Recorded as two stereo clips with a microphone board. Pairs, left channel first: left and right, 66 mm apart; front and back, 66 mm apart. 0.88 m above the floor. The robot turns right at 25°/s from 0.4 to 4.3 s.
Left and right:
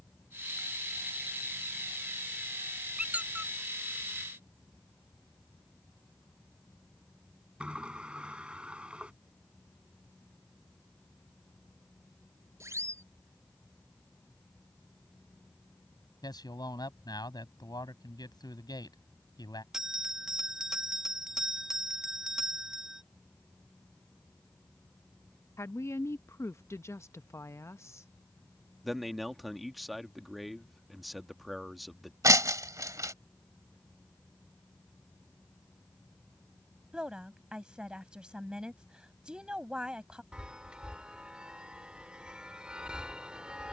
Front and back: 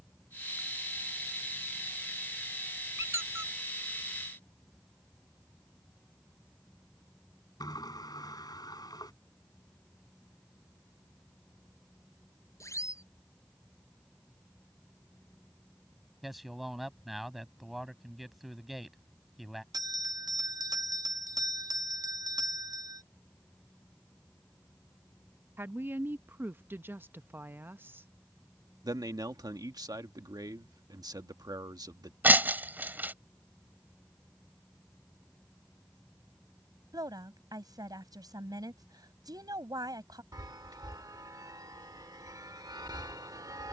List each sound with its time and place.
3.0 s a squeak: 155° right; by 3.5 s 140° right
7.6 s a sliding door: 15° right
12.6 s a siren: 45° right
16.2 s a man speaking: 90° left
19.7 s a bell: 170° right
25.6 s a woman speaking: 130° left
28.8 s a man speaking: straight behind
32.2 s breaking glass: 120° right
36.9 s a woman speaking: 165° right
40.3 s a chime: 165° right